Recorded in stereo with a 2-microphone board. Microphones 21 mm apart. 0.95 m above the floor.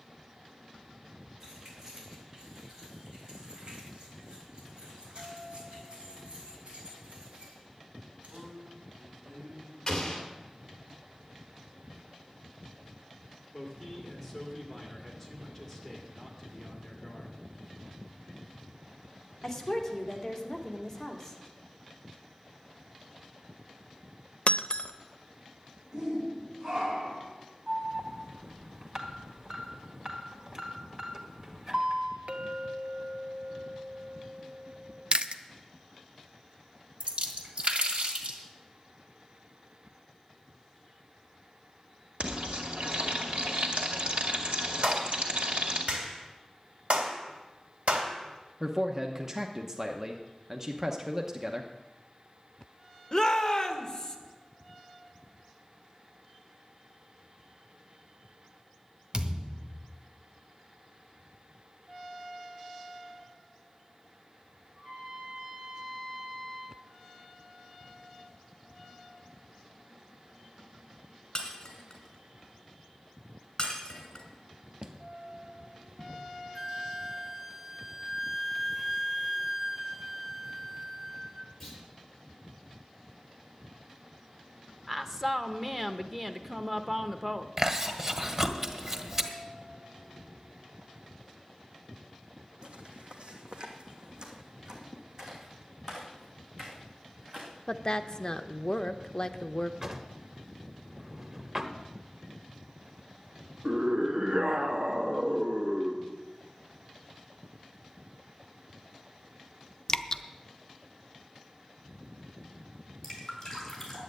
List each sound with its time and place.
1.4 s keys jangling: 20° right (ahead or behind), 4.5 m; by 8.4 s 70° right (ahead or behind), 6 m
8.1 s a man speaking: 10° left (ahead or behind), 8.5 m
9.9 s an explosion: 20° left (ahead or behind), 2.5 m
13.5 s a man speaking: 5° left (ahead or behind), 2.5 m
19.4 s a woman speaking: 15° left (ahead or behind), 2 m
24.5 s breaking glass: 80° left, 0.6 m
25.9 s a shout: 30° right (ahead or behind), 5 m
27.7 s an alarm: 30° right (ahead or behind), 1.7 m
32.3 s a clink: 75° right (ahead or behind), 1.0 m
35.1 s chewing: 50° right (ahead or behind), 0.6 m
37.0 s a splash: 65° right (ahead or behind), 1.8 m
42.2 s frying: 70° right (ahead or behind), 2 m
44.8 s a clap: 85° right, 3 m
48.6 s a man speaking: 25° right (ahead or behind), 0.9 m
53.1 s a shout: 25° left (ahead or behind), 1.4 m
59.1 s a thud: 45° right (ahead or behind), 1.4 m
64.8 s a trumpet: 20° right (ahead or behind), 5 m
71.3 s breaking glass: 30° left (ahead or behind), 2.5 m
74.8 s footsteps: 35° right (ahead or behind), 1.1 m; by 76.2 s 15° right (ahead or behind), 1.6 m
76.5 s a flute: centre (ahead or behind), 0.6 m
81.6 s a clunk: 10° left (ahead or behind), 6.5 m
84.9 s a woman speaking: 15° right (ahead or behind), 0.7 m
87.6 s chewing: 25° right (ahead or behind), 1.4 m
92.6 s footsteps: 55° right (ahead or behind), 1.7 m; by 97.5 s 20° right (ahead or behind), 3.5 m
97.7 s a woman speaking: 30° left (ahead or behind), 0.7 m
99.8 s a drawer: 20° right (ahead or behind), 1.0 m
103.7 s a scream: 60° right (ahead or behind), 1.6 m
109.9 s dripping: 35° left (ahead or behind), 0.6 m
113.0 s dripping: 10° left (ahead or behind), 4 m